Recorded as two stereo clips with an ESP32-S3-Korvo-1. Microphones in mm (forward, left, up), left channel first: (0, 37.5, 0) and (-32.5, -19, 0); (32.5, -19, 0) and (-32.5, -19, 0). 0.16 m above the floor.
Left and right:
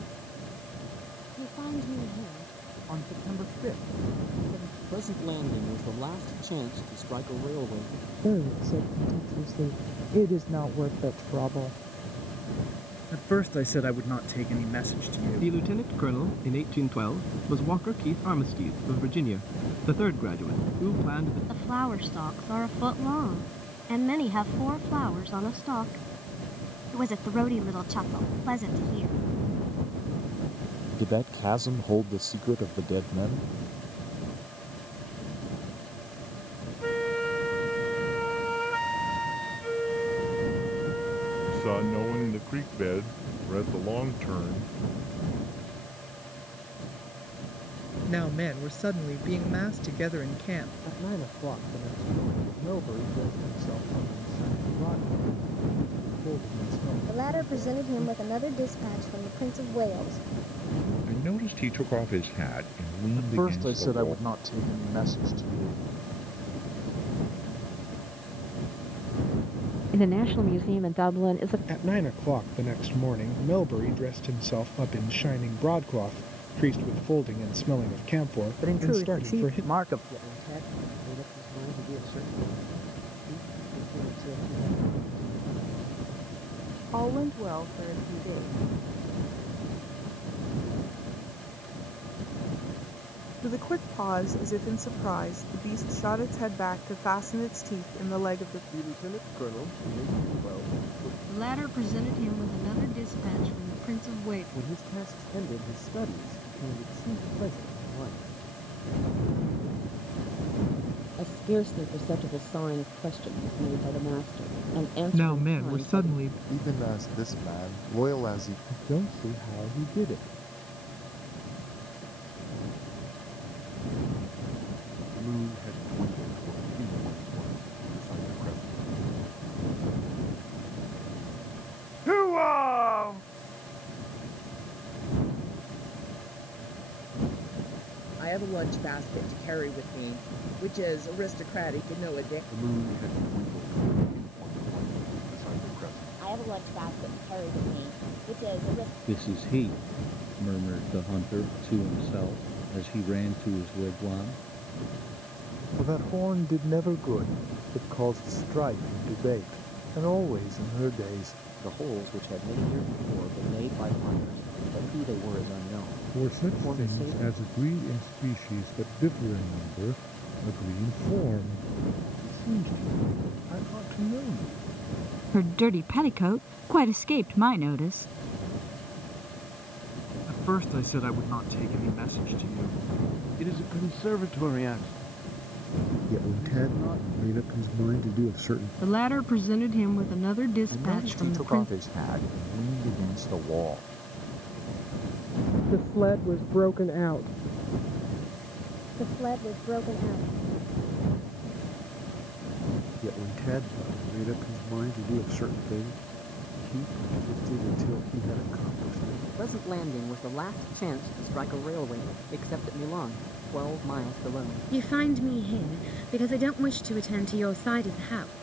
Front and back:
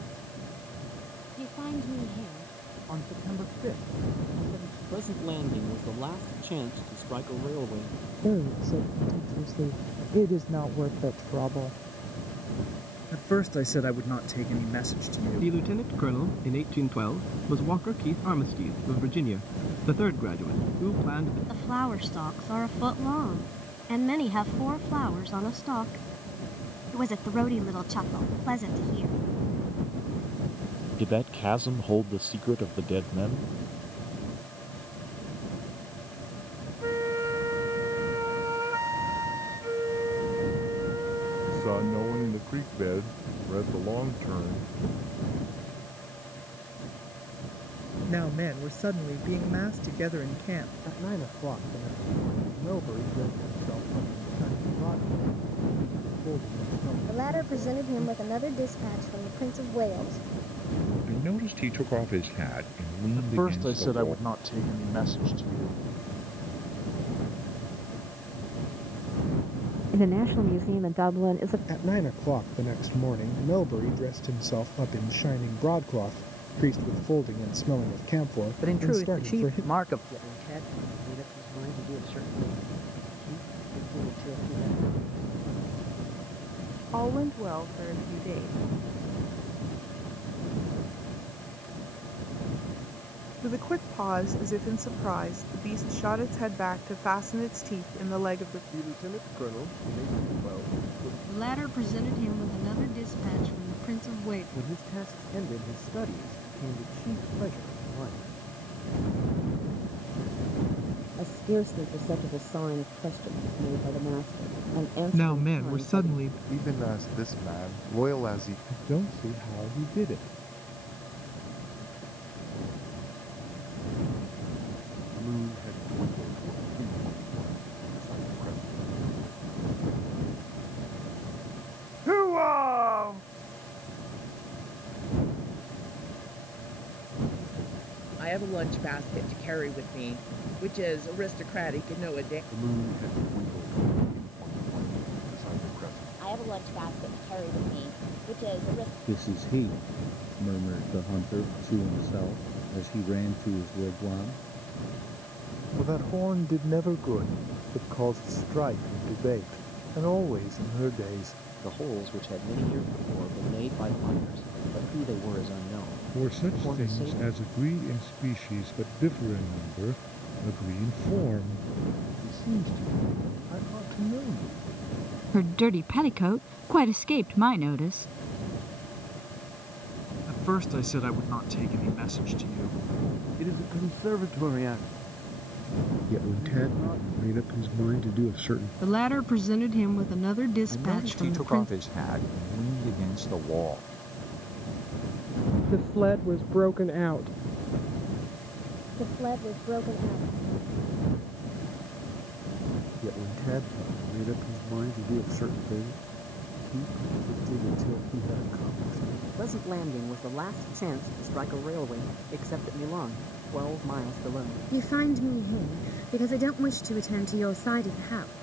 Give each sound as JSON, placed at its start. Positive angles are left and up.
{"t": 1.4, "sound": "a woman speaking", "azimuth_deg": 70}
{"t": 2.9, "sound": "a man speaking", "azimuth_deg": -155}
{"t": 4.9, "sound": "a man speaking", "azimuth_deg": -120}
{"t": 8.2, "sound": "a woman speaking", "azimuth_deg": -155}
{"t": 13.1, "sound": "a man speaking", "azimuth_deg": 10}
{"t": 15.4, "sound": "a man speaking", "azimuth_deg": 20}
{"t": 21.5, "sound": "a woman speaking", "azimuth_deg": -110}
{"t": 26.9, "sound": "a woman speaking", "azimuth_deg": -70}
{"t": 31.0, "sound": "a man speaking", "azimuth_deg": -110}
{"t": 36.8, "sound": "a flute", "azimuth_deg": 140}
{"t": 41.5, "sound": "a man speaking", "azimuth_deg": 155}
{"t": 48.1, "sound": "a woman speaking", "azimuth_deg": 145}
{"t": 50.8, "sound": "a man speaking", "azimuth_deg": 60}
{"t": 57.1, "sound": "a woman speaking", "azimuth_deg": -145}
{"t": 61.1, "sound": "a man speaking", "azimuth_deg": 120}
{"t": 63.2, "sound": "a man speaking", "azimuth_deg": -105}
{"t": 69.9, "sound": "a woman speaking", "azimuth_deg": 130}
{"t": 71.7, "sound": "a man speaking", "azimuth_deg": -15}
{"t": 78.6, "sound": "a man speaking", "azimuth_deg": -80}
{"t": 80.1, "sound": "a man speaking", "azimuth_deg": -110}
{"t": 86.9, "sound": "a woman speaking", "azimuth_deg": -135}
{"t": 93.4, "sound": "a woman speaking", "azimuth_deg": 100}
{"t": 98.7, "sound": "a man speaking", "azimuth_deg": 110}
{"t": 101.3, "sound": "a woman speaking", "azimuth_deg": -65}
{"t": 104.5, "sound": "a man speaking", "azimuth_deg": 75}
{"t": 111.2, "sound": "a woman speaking", "azimuth_deg": 135}
{"t": 115.1, "sound": "a woman speaking", "azimuth_deg": -75}
{"t": 116.5, "sound": "a man speaking", "azimuth_deg": 70}
{"t": 118.7, "sound": "a man speaking", "azimuth_deg": 70}
{"t": 125.2, "sound": "a man speaking", "azimuth_deg": -160}
{"t": 132.1, "sound": "a shout", "azimuth_deg": 135}
{"t": 138.2, "sound": "a woman speaking", "azimuth_deg": 70}
{"t": 142.5, "sound": "a man speaking", "azimuth_deg": -155}
{"t": 146.2, "sound": "a woman speaking", "azimuth_deg": -65}
{"t": 149.1, "sound": "a man speaking", "azimuth_deg": -10}
{"t": 155.8, "sound": "a man speaking", "azimuth_deg": -145}
{"t": 161.6, "sound": "a man speaking", "azimuth_deg": -70}
{"t": 166.1, "sound": "a man speaking", "azimuth_deg": 85}
{"t": 172.2, "sound": "a man speaking", "azimuth_deg": -165}
{"t": 175.3, "sound": "a woman speaking", "azimuth_deg": -135}
{"t": 180.3, "sound": "a man speaking", "azimuth_deg": 75}
{"t": 183.4, "sound": "a man speaking", "azimuth_deg": 130}
{"t": 186.1, "sound": "a man speaking", "azimuth_deg": -115}
{"t": 188.8, "sound": "a woman speaking", "azimuth_deg": 60}
{"t": 190.7, "sound": "a man speaking", "azimuth_deg": -95}
{"t": 195.7, "sound": "a woman speaking", "azimuth_deg": 85}
{"t": 199.0, "sound": "a woman speaking", "azimuth_deg": 140}
{"t": 203.0, "sound": "a man speaking", "azimuth_deg": 145}
{"t": 209.4, "sound": "a man speaking", "azimuth_deg": 125}
{"t": 214.7, "sound": "a woman speaking", "azimuth_deg": -15}